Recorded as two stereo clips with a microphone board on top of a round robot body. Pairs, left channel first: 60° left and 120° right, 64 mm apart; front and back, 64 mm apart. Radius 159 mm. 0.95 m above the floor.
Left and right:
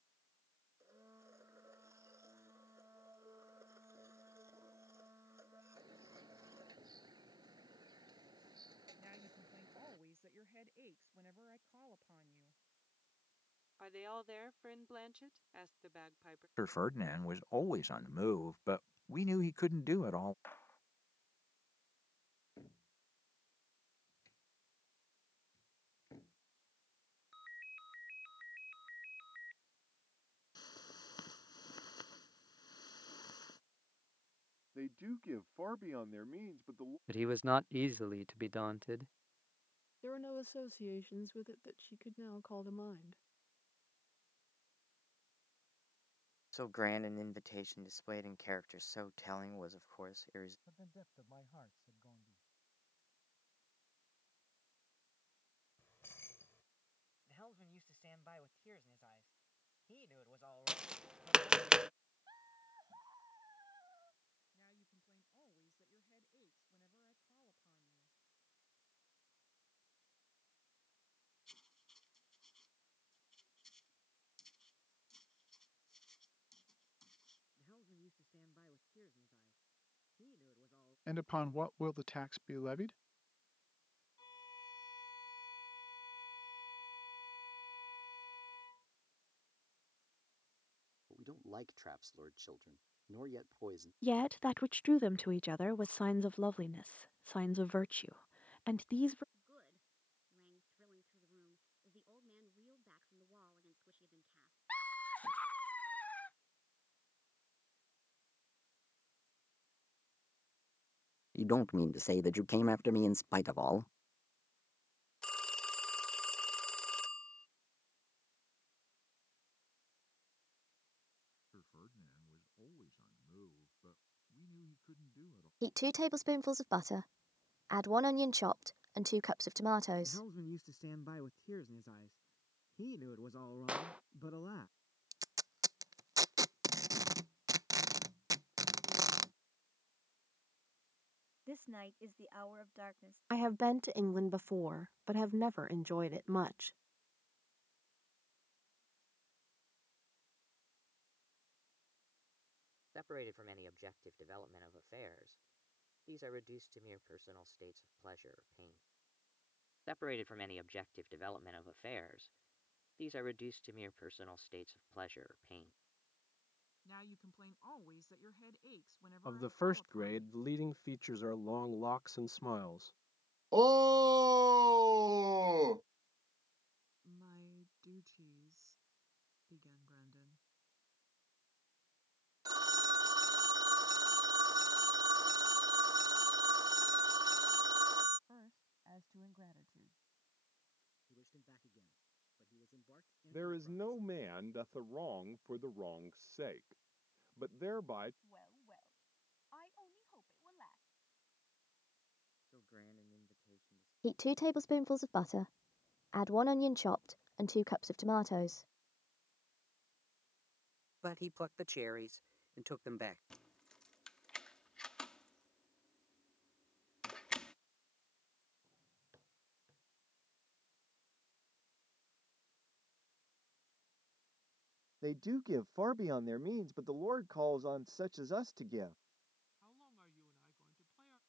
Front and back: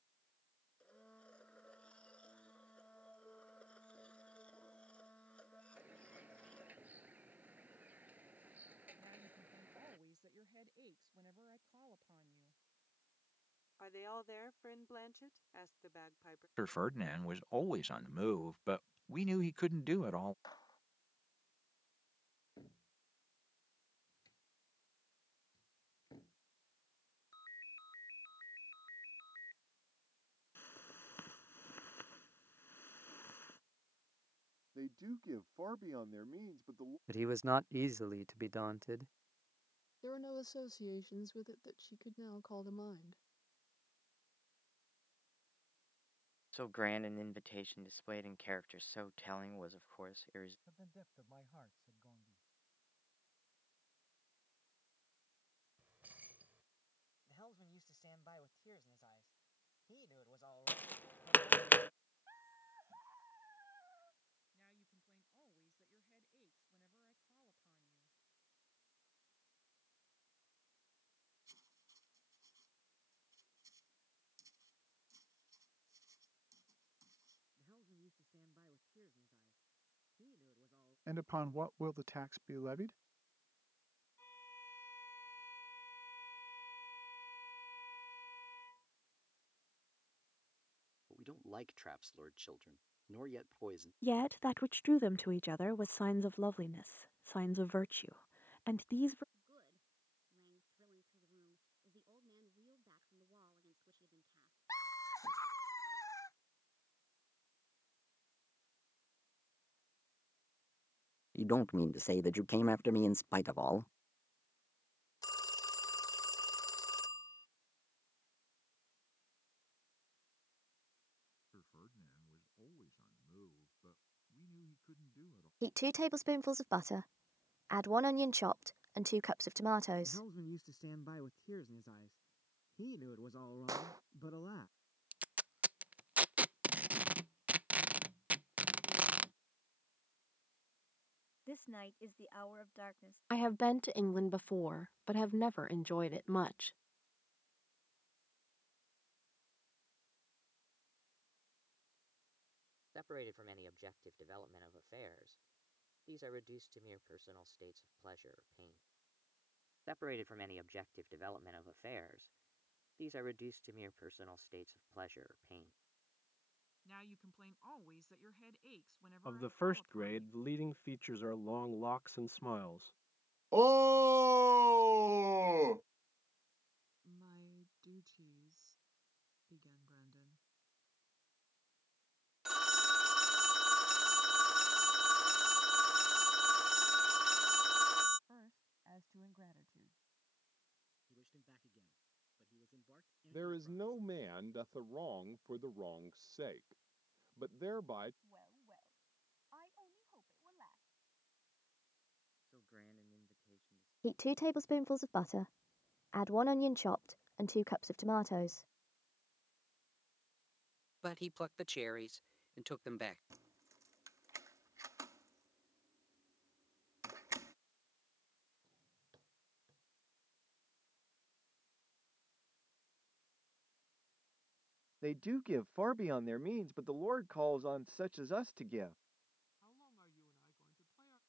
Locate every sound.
0.8 s a blender: 75° right
5.8 s a bird: 115° right
9.0 s a woman speaking: 175° right
13.8 s a woman speaking: 45° right
16.6 s a man speaking: 80° left
20.4 s a gunshot: straight ahead
22.6 s a cupboard door: 20° left
27.3 s a ringtone: 30° right
30.6 s a whoosh: 55° left
34.8 s a man speaking: 175° left
37.1 s a man speaking: 175° right
40.0 s a woman speaking: straight ahead
46.5 s a man speaking: 55° left
50.7 s a man speaking: 85° left
55.8 s keys jangling: 115° left
57.3 s a man speaking: 10° right
60.7 s tapping: 50° right
62.3 s laughter: 130° right
64.5 s a woman speaking: 85° left
71.5 s writing: 140° left
77.6 s a man speaking: 125° left
81.1 s a man speaking: 135° left
84.2 s a violin: 55° left
91.1 s a man speaking: 105° right
94.0 s a woman speaking: 10° left
99.3 s a woman speaking: 165° left
104.7 s laughter: 5° right
111.3 s a man speaking: 35° left
115.2 s a phone ringing: 20° right
121.5 s a man speaking: 40° left
125.6 s a woman speaking: 140° right
130.0 s a man speaking: 25° left
133.7 s an explosion: 170° left
135.1 s tape being pulled: 115° right
141.5 s a woman speaking: 60° right
143.3 s a woman speaking: 65° right
152.9 s a man speaking: 160° right
159.9 s a man speaking: 125° left
166.8 s a woman speaking: 85° left
169.2 s a man speaking: 50° left
173.5 s a shout: 135° right
177.0 s a woman speaking: 160° right
182.4 s a phone ringing: 100° right
188.3 s a woman speaking: 140° right
191.1 s a man speaking: 95° left
193.3 s a man speaking: 165° right
198.2 s a woman speaking: 125° left
202.5 s a man speaking: 85° left
204.0 s a woman speaking: 40° left
211.0 s a man speaking: 90° right
213.3 s keys jangling: 140° left
218.6 s a drawer: 170° right
225.0 s a man speaking: 110° right
229.6 s a woman speaking: 30° right